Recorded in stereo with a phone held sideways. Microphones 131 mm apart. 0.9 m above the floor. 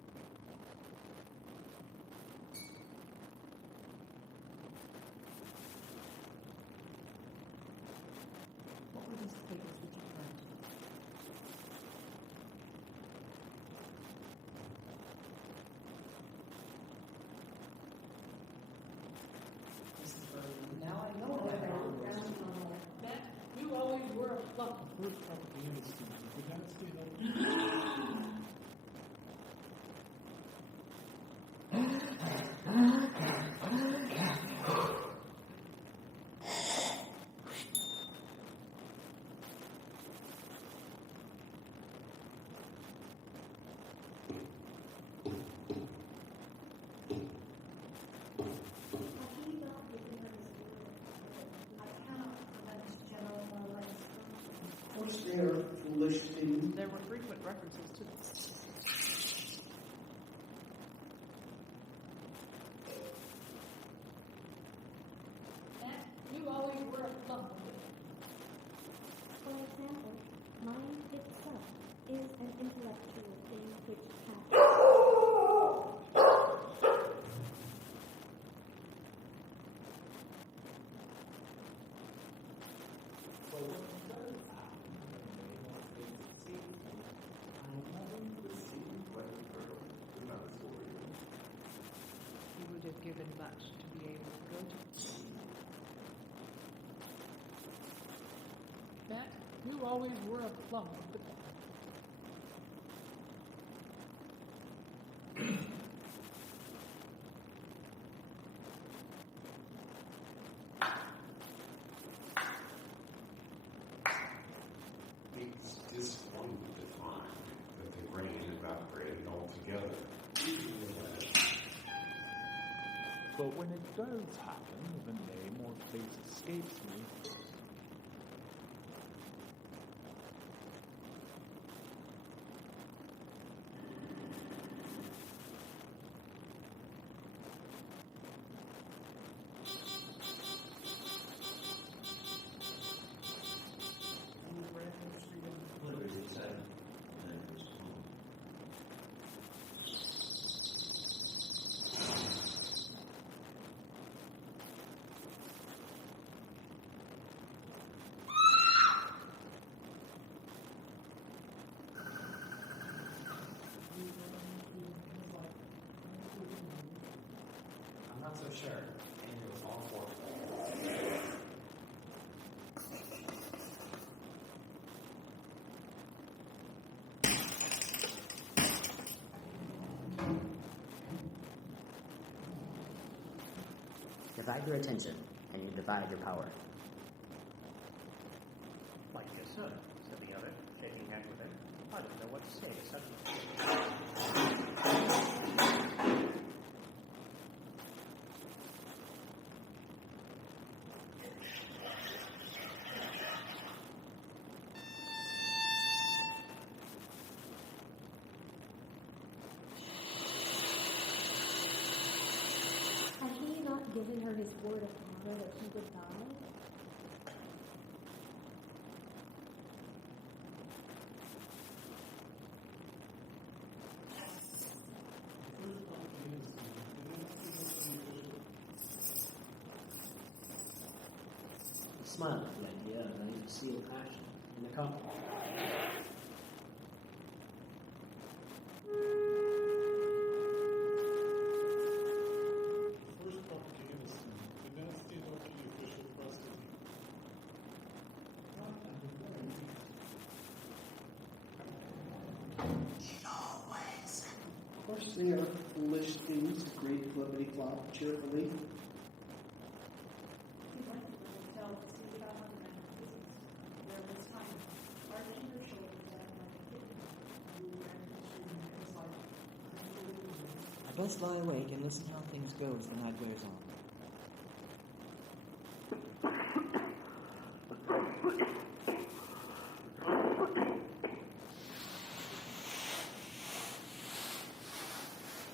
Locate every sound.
2.5 s a bell: 80° right, 4.5 m
8.9 s a woman speaking: 25° left (ahead or behind), 0.8 m
14.4 s a whoosh: 75° right (ahead or behind), 3.5 m
20.0 s a woman speaking: 30° right (ahead or behind), 2.5 m
21.4 s a woman speaking: 85° right, 3 m
23.0 s a woman speaking: 40° left (ahead or behind), 1.4 m
24.8 s a man speaking: 25° left (ahead or behind), 0.9 m
27.2 s a gasp: 80° right, 4 m
31.7 s breathing: 70° right (ahead or behind), 5 m
36.4 s breathing: 5° left (ahead or behind), 0.9 m
37.7 s a bell: 50° right (ahead or behind), 0.7 m
44.3 s a thud: 50° right (ahead or behind), 2.5 m
49.2 s a woman speaking: 55° right (ahead or behind), 1.8 m
51.8 s a woman speaking: 25° right (ahead or behind), 3 m
54.5 s a man speaking: 80° right, 5 m
56.8 s a woman speaking: 10° right (ahead or behind), 0.8 m
58.2 s a splash: 65° right (ahead or behind), 4 m
62.9 s a cowbell: 85° right, 3.5 m
65.8 s a woman speaking: 40° right (ahead or behind), 1.9 m
69.5 s a woman speaking: 50° right (ahead or behind), 0.7 m
74.5 s a dog barking: 65° right (ahead or behind), 1.9 m
77.0 s a whoosh: 55° right (ahead or behind), 1.9 m
83.5 s a man speaking: 15° right (ahead or behind), 2.5 m
88.4 s a man speaking: 20° right (ahead or behind), 3.5 m
92.6 s a woman speaking: 10° left (ahead or behind), 0.7 m
94.9 s a clunk: 35° right (ahead or behind), 2.5 m
99.1 s a woman speaking: 35° right (ahead or behind), 0.6 m
105.3 s throat clearing: 10° left (ahead or behind), 2 m
110.8 s a clap: 10° left (ahead or behind), 2.0 m
115.3 s a man speaking: 20° left (ahead or behind), 2.5 m
120.3 s a crack: 35° right (ahead or behind), 3.5 m
121.8 s a trumpet: 70° right (ahead or behind), 4 m
123.4 s a man speaking: 5° right (ahead or behind), 0.5 m
127.2 s a cowbell: 55° right (ahead or behind), 3 m
133.8 s a gunshot: 80° right, 4 m
139.7 s an alarm: 60° right (ahead or behind), 3.5 m
144.3 s a man speaking: 20° left (ahead or behind), 1.2 m
145.7 s a man speaking: 60° right (ahead or behind), 4 m
149.7 s a doorbell: 15° left (ahead or behind), 1.4 m
151.9 s an explosion: 75° right (ahead or behind), 4.5 m
158.3 s a scream: 45° right (ahead or behind), 1.5 m
161.9 s a bird: 30° right (ahead or behind), 0.8 m
163.8 s a man speaking: 70° right (ahead or behind), 5 m
168.1 s a man speaking: 25° right (ahead or behind), 1.5 m
170.2 s a zipper: 85° right, 5 m
172.8 s writing: 25° left (ahead or behind), 1.2 m
177.2 s breaking glass: 70° left (ahead or behind), 0.6 m
179.3 s a sliding door: centre (ahead or behind), 3.5 m
184.4 s a man speaking: 25° left (ahead or behind), 0.5 m
189.1 s a man speaking: 30° right (ahead or behind), 0.9 m
193.2 s a door slam: 25° right (ahead or behind), 4 m
196.0 s hammering: centre (ahead or behind), 3 m
201.2 s a squeak: 75° right (ahead or behind), 1.8 m
204.8 s a violin: centre (ahead or behind), 1.2 m
209.8 s a hair dryer: 45° left (ahead or behind), 0.5 m
213.2 s a woman speaking: 40° left (ahead or behind), 0.8 m
217.3 s tapping: 30° right (ahead or behind), 1.5 m
224.1 s keys jangling: 90° right, 5 m
225.4 s a man speaking: 80° right, 3 m
227.4 s cutlery clinking: 70° left (ahead or behind), 0.6 m
232.0 s a man speaking: 30° left (ahead or behind), 0.9 m
235.0 s a zipper: 10° right (ahead or behind), 0.7 m
238.8 s a flute: 10° left (ahead or behind), 0.5 m
243.0 s a man speaking: 65° left (ahead or behind), 1.2 m
248.5 s a man speaking: 60° right (ahead or behind), 2 m
251.6 s a sliding door: 10° left (ahead or behind), 1.8 m
253.0 s whispering: centre (ahead or behind), 1.4 m
254.4 s a man speaking: 35° left (ahead or behind), 1.2 m
260.6 s a woman speaking: 20° right (ahead or behind), 1.6 m
267.4 s a man speaking: centre (ahead or behind), 1.9 m
270.9 s a man speaking: 50° right (ahead or behind), 0.5 m
275.9 s a cough: 30° left (ahead or behind), 0.6 m
281.5 s footsteps: 5° left (ahead or behind), 1.4 m; by 285.4 s centre (ahead or behind), 1.8 m